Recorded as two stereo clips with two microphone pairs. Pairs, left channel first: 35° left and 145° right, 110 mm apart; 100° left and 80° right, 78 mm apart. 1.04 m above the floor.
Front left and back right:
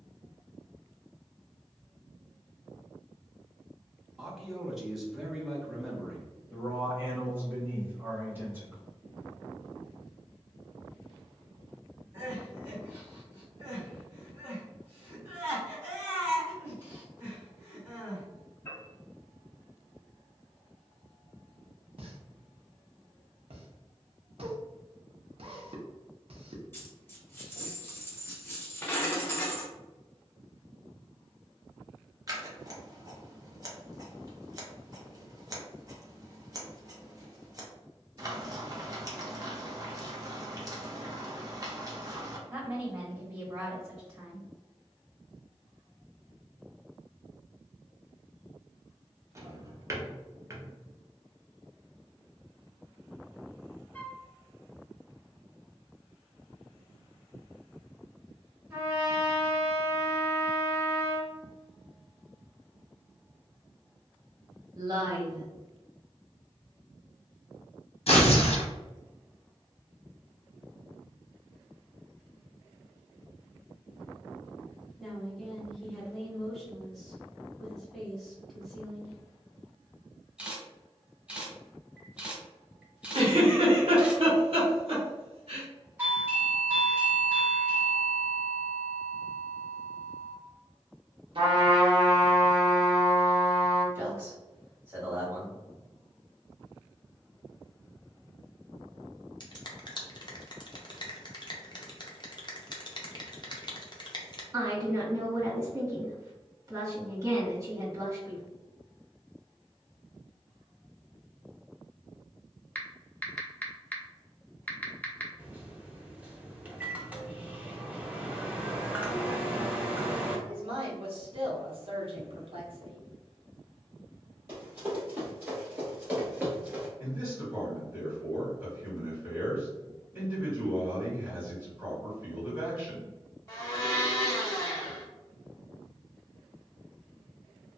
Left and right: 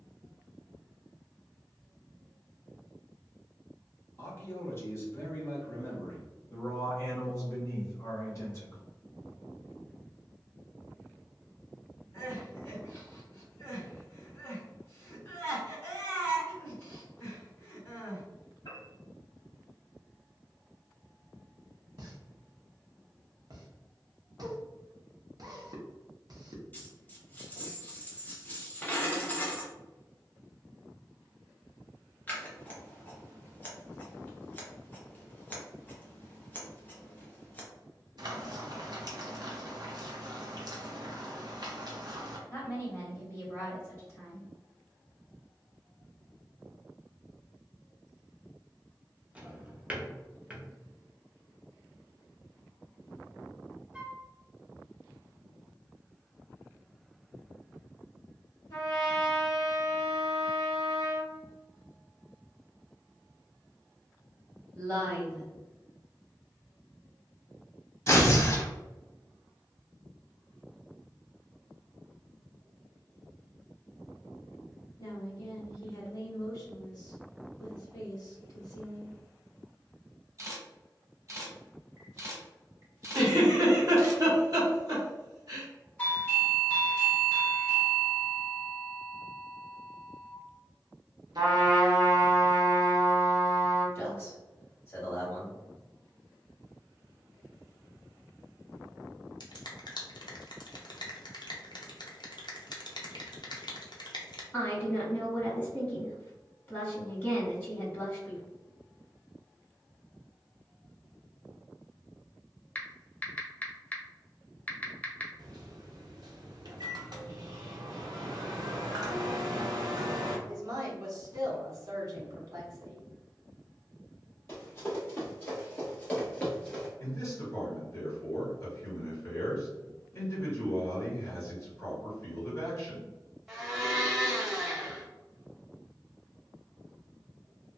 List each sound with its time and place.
4.2 s a man speaking: 130° left, 1.0 m
6.5 s a man speaking: 145° left, 1.4 m
12.1 s crying: 155° left, 1.4 m
18.6 s a piano: 100° left, 1.4 m
22.0 s a pop: 115° right, 0.6 m
26.7 s a dropped coin: 70° left, 0.9 m
32.3 s scissors: 160° left, 0.8 m
38.2 s frying: 95° right, 0.6 m
42.5 s a woman speaking: 150° left, 1.7 m
49.4 s a drawer: 140° right, 0.5 m
53.9 s a flute: 25° right, 0.6 m
58.7 s a trumpet: 140° left, 1.6 m
64.8 s a woman speaking: 115° right, 1.0 m
68.1 s tearing paper: 50° left, 0.7 m
75.0 s a woman speaking: 125° left, 1.3 m
80.4 s a camera shutter: 75° right, 1.0 m
83.2 s a giggle: 120° right, 0.9 m
86.0 s a doorbell: 150° left, 1.4 m
91.3 s a trumpet: 110° right, 0.8 m
94.0 s a man speaking: 150° left, 1.8 m
99.4 s a finger snap: 80° left, 0.6 m
104.5 s a woman speaking: 155° left, 1.9 m
112.8 s typing on a keyboard: 80° left, 0.5 m
115.4 s a microwave: 75° right, 0.6 m
120.5 s a woman speaking: 120° right, 0.9 m
124.5 s running footsteps: 145° left, 1.8 m; by 126.9 s 165° left, 1.0 m
127.0 s a man speaking: 145° left, 1.7 m
133.5 s a blender: 5° left, 0.9 m